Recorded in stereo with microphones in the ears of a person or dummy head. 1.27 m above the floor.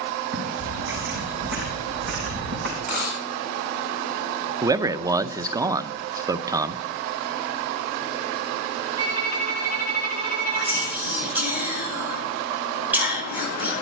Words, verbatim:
Whoever it was is gone, spoke Tom. What did he do? John will be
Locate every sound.
0.3 s footsteps: 75° right (ahead or behind), 5.5 m; by 2.8 s 65° right (ahead or behind), 4.5 m
2.9 s a dropped coin: 5° right (ahead or behind), 8 m
4.6 s a man speaking: 20° right (ahead or behind), 0.6 m
9.0 s a violin: 40° right (ahead or behind), 2.5 m
10.6 s whispering: 10° right (ahead or behind), 9 m